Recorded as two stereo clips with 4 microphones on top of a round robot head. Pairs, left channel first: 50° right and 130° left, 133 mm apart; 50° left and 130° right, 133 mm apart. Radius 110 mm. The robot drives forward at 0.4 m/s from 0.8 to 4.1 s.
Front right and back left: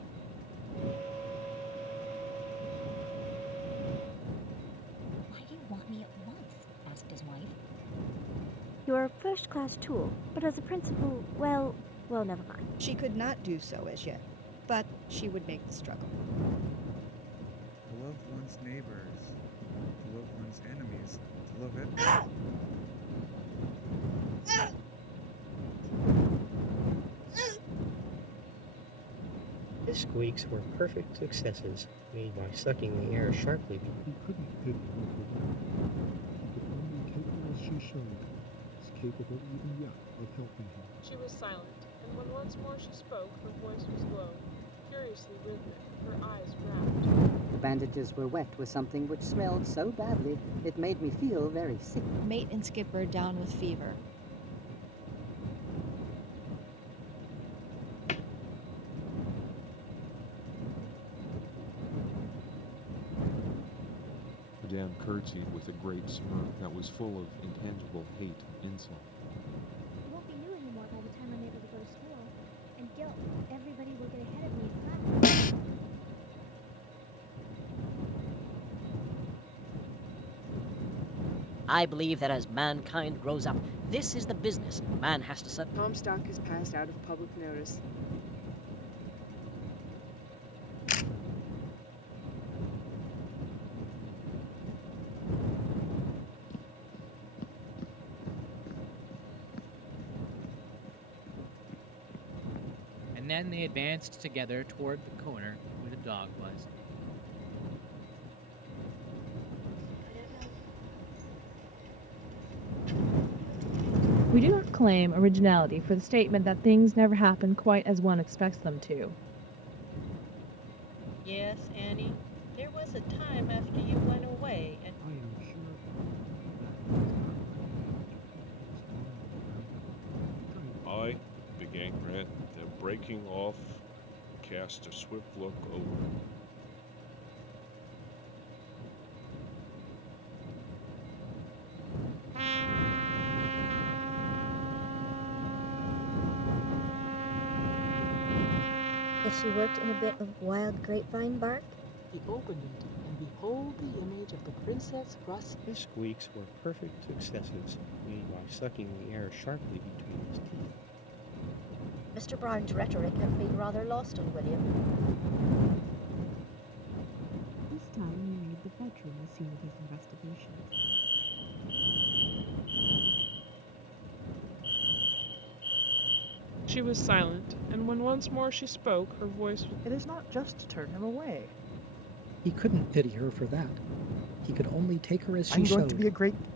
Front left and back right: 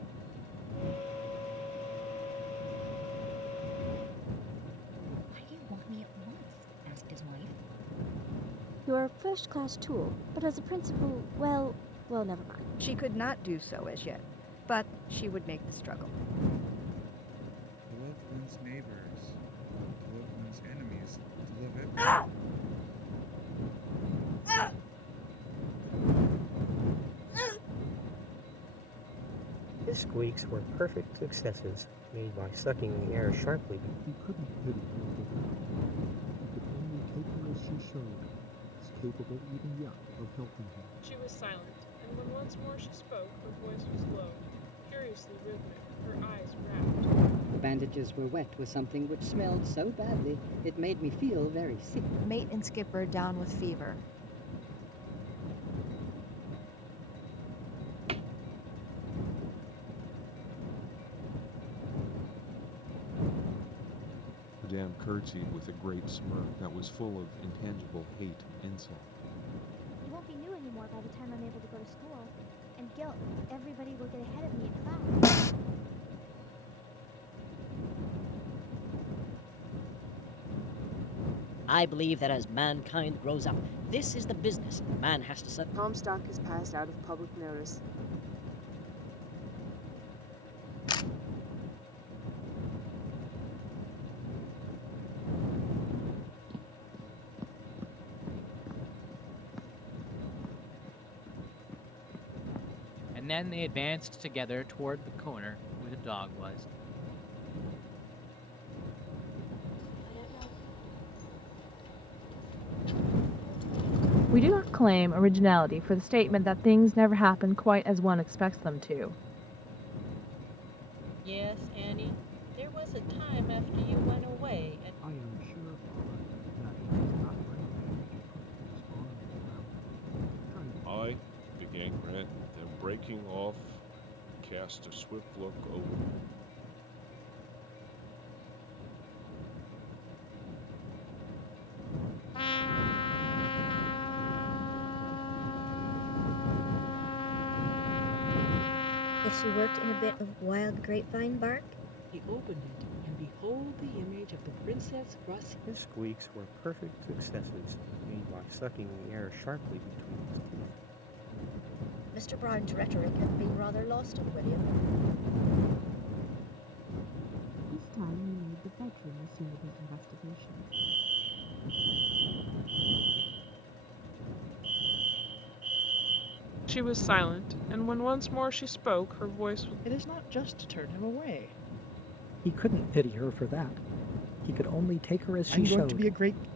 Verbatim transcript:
Why do you want me at once? Asked his wife. You're a first-class tool, but as a principal, well, well, never mind. She could not do so as yet, but she would make the struggle. To love one's neighbors, to love one's enemies, to love everyone. Ah! Ah! His squeaks were perfect successes, made by sucking the air sharply. He couldn't pity her for that. He could only take her as she showed, as capable even yet of helping him. She was silent, and when once more she spoke, her voice was low, curiously rhythmic, her eyes rapt. The bandages were wet with something which smelled so badly, it made me feel very sick. Mate and skipper down with fever. Madame curtsied with a great smirk that was full of intangible hate and insult. It won't be new anymore by the time I'm able to go to school. And Gil, everybody will get ahead of me in class. I believe that as mankind grows up, this is the business man has to set. Comstock has passed out of public notice. And then they advanced together toward the corner where the dog was. We do not claim originality for the statement that things never happen quite as one expects them to. Yes, Annie. There was a time after you went away and... I am sure that was not right. I, the gang rat, then breaking off, cast a swift look over. That she worked in a bit of wild grapevine bark? He opened it, and behold the image of the Princess Russ. His squeaks were perfect successes, made by sucking the air sharply between his teeth. Mister Brown's rhetoric had been rather lost on William. This time he made the bedroom the scene of his investigations. She was silent, and when once more she spoke, her voice was... It is not just to turn him away. He couldn't pity her for that. He could only take her as she showed. I'm going to be a great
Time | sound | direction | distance
5.3 | a woman speaking | 95° right | ?
8.9 | a woman speaking | 110° right | ?
12.8 | a woman speaking | 125° left | ?
17.9 | a man speaking | 120° right | ?
22.0 | a shout | 125° left | ?
29.9 | a man speaking | 155° left | ?
34.1 | a man speaking | 65° right | ?
41.0 | a woman speaking | 10° left | ?
47.5 | a man speaking | 160° right | ?
52.2 | a woman speaking | 115° left | ?
58.1 | a cupboard door | 85° right | ?
64.6 | a man speaking | straight ahead | ?
70.1 | a woman speaking | 140° left | ?
75.2 | a snare drum | 25° right | ?
81.7 | a man speaking | 45° left | ?
85.8 | a woman speaking | 65° right | ?
90.9 | a camera shutter | 15° right | ?
96.5 | footsteps | 75° right | ?
103.2 | a man speaking | 130° left | ?
109.8 | a child speaking | 100° left | ?
114.3 | a woman speaking | 145° left | ?
121.2 | a woman speaking | 85° right | ?
125.0 | a man speaking | 145° left | ?
130.8 | a man speaking | 85° right | ?
142.3 | a trumpet | 95° left | ?
149.2 | a woman speaking | 70° left | ?
152.1 | a woman speaking | 110° right | ?
155.7 | a man speaking | 60° right | ?
162.1 | a woman speaking | 40° left | ?
167.7 | a woman speaking | 170° left | ?
170.7 | a fire alarm | 120° right | ?
176.7 | a woman speaking | 130° left | ?
179.8 | a woman speaking | 65° left | ?
182.4 | a man speaking | 125° left | ?
185.5 | a man speaking | 115° right | ?